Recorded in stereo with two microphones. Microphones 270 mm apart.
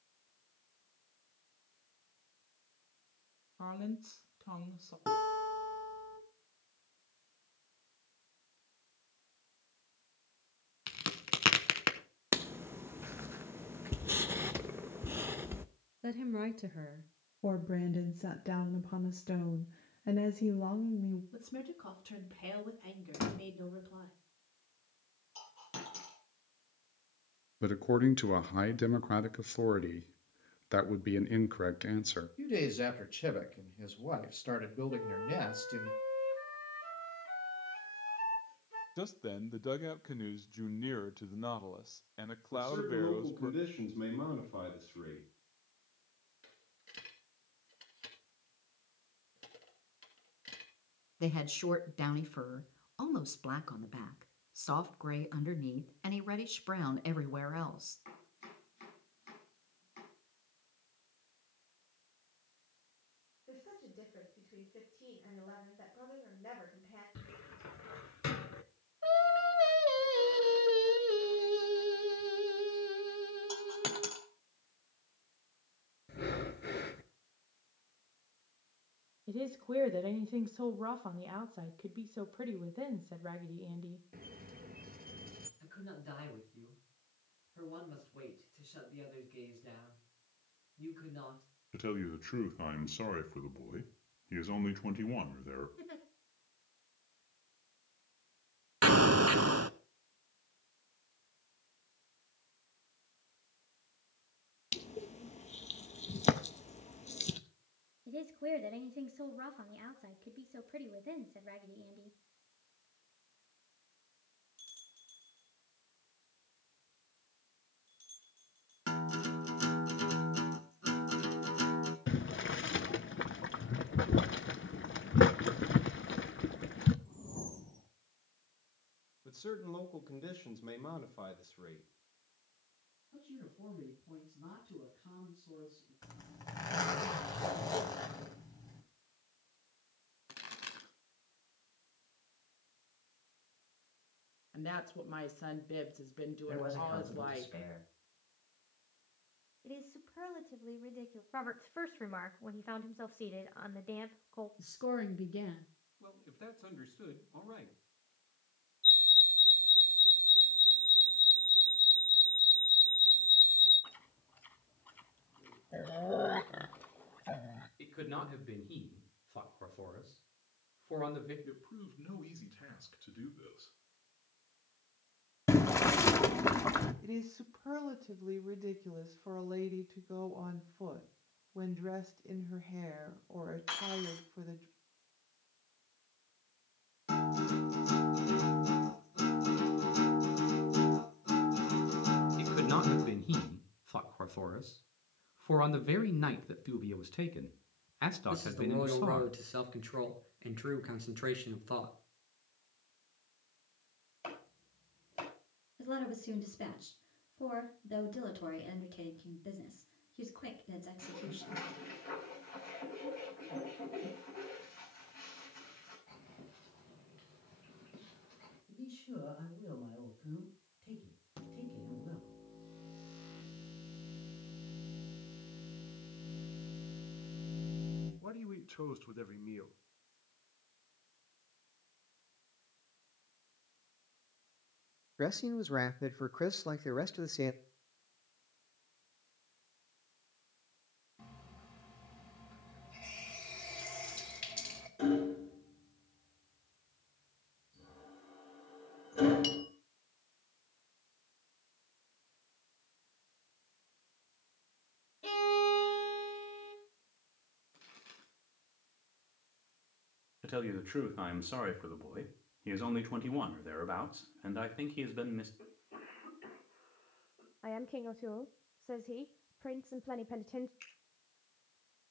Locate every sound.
3.6 s a woman speaking: 80° left, 1.7 m
5.1 s a guitar: 10° right (ahead or behind), 2.5 m
10.9 s a crack: 75° left (ahead or behind), 1.0 m
12.3 s writing: 10° right (ahead or behind), 0.7 m
16.0 s a woman speaking: 35° right (ahead or behind), 1.1 m
17.4 s a woman speaking: 35° left (ahead or behind), 0.9 m
21.3 s a woman speaking: 85° left, 3.5 m
23.1 s a door slam: 80° left, 1.7 m
25.4 s a dropped coin: 50° left (ahead or behind), 6.5 m
27.6 s a man speaking: 45° left (ahead or behind), 0.7 m
32.4 s a man speaking: 35° left (ahead or behind), 1.9 m
34.9 s a flute: 75° right (ahead or behind), 2.5 m
39.0 s a man speaking: 15° left (ahead or behind), 0.7 m
42.5 s a man speaking: 80° left, 3 m
46.4 s a dropped coin: 55° right (ahead or behind), 2 m
51.2 s a woman speaking: 80° left, 1.1 m
58.0 s chopping: 40° left (ahead or behind), 9 m
63.5 s a woman speaking: 35° left (ahead or behind), 6 m
67.2 s a cupboard door: 80° left, 0.7 m
69.0 s singing: 60° right (ahead or behind), 1.5 m
73.5 s a dropped coin: 20° right (ahead or behind), 2 m
76.1 s breathing: 40° left (ahead or behind), 0.8 m
79.3 s a woman speaking: 20° right (ahead or behind), 1.5 m
84.1 s a squeak: 30° right (ahead or behind), 0.7 m
85.6 s a man speaking: 40° left (ahead or behind), 10 m
91.7 s a man speaking: 35° left (ahead or behind), 1.2 m
95.8 s a giggle: 45° left (ahead or behind), 1.5 m
98.8 s an explosion: 65° right (ahead or behind), 0.5 m
104.7 s crushing: 25° left (ahead or behind), 0.7 m
108.1 s a woman speaking: 35° right (ahead or behind), 1.7 m
114.6 s a bell: 70° left (ahead or behind), 5.5 m
118.9 s a guitar: 55° right (ahead or behind), 0.8 m
122.1 s boiling: 45° left (ahead or behind), 0.5 m
127.0 s a whoosh: 30° left (ahead or behind), 4.5 m
129.2 s a man speaking: 15° left (ahead or behind), 1.9 m
133.1 s a man speaking: 45° left (ahead or behind), 9 m
136.0 s a zipper: 15° left (ahead or behind), 2.0 m
140.3 s a pop: 55° left (ahead or behind), 3 m
144.5 s a woman speaking: 55° left (ahead or behind), 1.8 m
146.5 s a man speaking: 50° left (ahead or behind), 6.5 m
149.6 s a woman speaking: 10° left (ahead or behind), 2 m
151.3 s a woman speaking: 5° left (ahead or behind), 1.5 m
154.6 s a woman speaking: 55° left (ahead or behind), 0.9 m
156.0 s a man speaking: 80° left, 3 m
158.8 s a fire alarm: 30° left (ahead or behind), 7.5 m
163.8 s chewing: 5° left (ahead or behind), 0.6 m
167.8 s a man speaking: 40° left (ahead or behind), 4.5 m
171.4 s a man speaking: 70° left (ahead or behind), 3 m
175.5 s boiling: 10° left (ahead or behind), 0.9 m
177.0 s a woman speaking: 10° right (ahead or behind), 2.0 m
183.7 s cutlery clinking: 45° left (ahead or behind), 4.5 m
187.1 s a guitar: 40° left (ahead or behind), 9 m
192.4 s a man speaking: 85° left, 1.4 m
198.3 s a man speaking: 60° right (ahead or behind), 1.9 m
204.2 s chopping: 30° left (ahead or behind), 6.5 m
205.8 s a woman speaking: 50° left (ahead or behind), 4 m
211.0 s dishes clattering: 35° left (ahead or behind), 6 m
216.1 s footsteps: 35° left (ahead or behind), 9.5 m; by 218.6 s 40° left (ahead or behind), 11 m
218.7 s a man speaking: 35° left (ahead or behind), 8 m
221.4 s a microwave: 20° left (ahead or behind), 3.5 m
228.2 s a man speaking: 80° left, 1.0 m
235.2 s a man speaking: 15° left (ahead or behind), 0.6 m
241.2 s a running tap: 5° left (ahead or behind), 2.5 m
245.0 s hammering: 25° left (ahead or behind), 4 m
249.4 s a bell: 50° left (ahead or behind), 1.7 m
255.2 s a violin: 25° left (ahead or behind), 2.5 m
257.7 s a pop: 45° left (ahead or behind), 5.5 m
260.4 s a man speaking: 5° right (ahead or behind), 2.5 m
265.6 s a cough: 40° left (ahead or behind), 8.5 m
267.6 s a woman speaking: 5° left (ahead or behind), 0.6 m
270.8 s a finger snap: 85° left, 3.5 m